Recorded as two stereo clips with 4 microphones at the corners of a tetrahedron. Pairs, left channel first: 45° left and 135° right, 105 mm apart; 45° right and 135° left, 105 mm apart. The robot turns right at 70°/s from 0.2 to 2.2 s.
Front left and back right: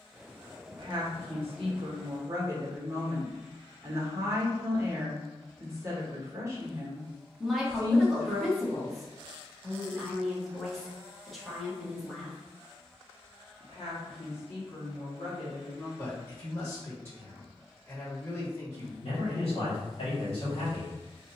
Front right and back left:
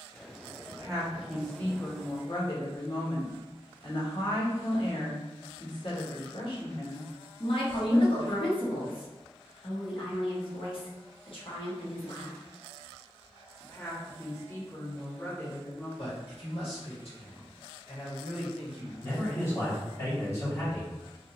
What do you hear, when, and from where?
0.7 s a woman speaking: 175° left, 1.3 m; by 8.4 s 80° right, 1.3 m
7.4 s a woman speaking: 45° right, 1.2 m
13.6 s a woman speaking: 20° left, 1.6 m
16.0 s a man speaking: 20° right, 1.8 m
19.0 s a man speaking: 20° left, 1.8 m